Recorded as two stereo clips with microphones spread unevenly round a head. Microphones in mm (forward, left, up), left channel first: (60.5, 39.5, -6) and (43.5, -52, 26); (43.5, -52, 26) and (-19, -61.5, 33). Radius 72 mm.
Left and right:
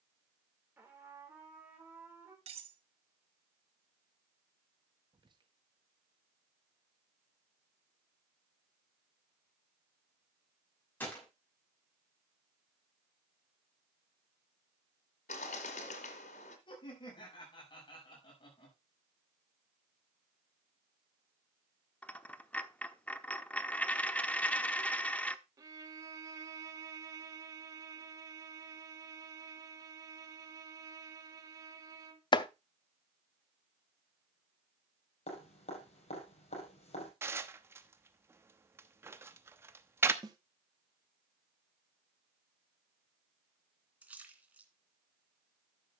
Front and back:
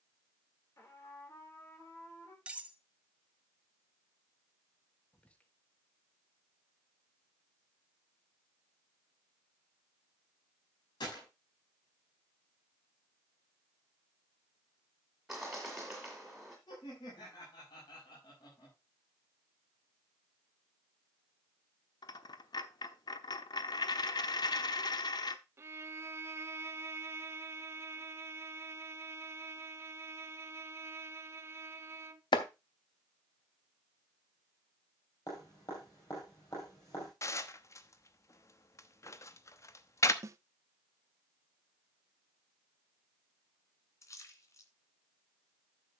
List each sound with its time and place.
0.8 s a trumpet: 30° right, 3.5 m
2.5 s cutlery clinking: 100° right, 1.1 m
5.1 s whispering: 55° right, 1.8 m
11.0 s a gunshot: 10° left, 6 m
15.3 s a bird: 100° left, 1.7 m
16.7 s laughter: 45° left, 5 m
22.0 s a dropped coin: 5° right, 0.8 m
25.6 s a violin: 165° right, 0.8 m
32.3 s chopping: 35° left, 0.7 m
35.3 s dripping: 70° left, 5.5 m
37.2 s dishes clattering: 35° right, 1.0 m
40.2 s a snare drum: 165° right, 0.7 m
44.0 s a splash: 30° right, 2.5 m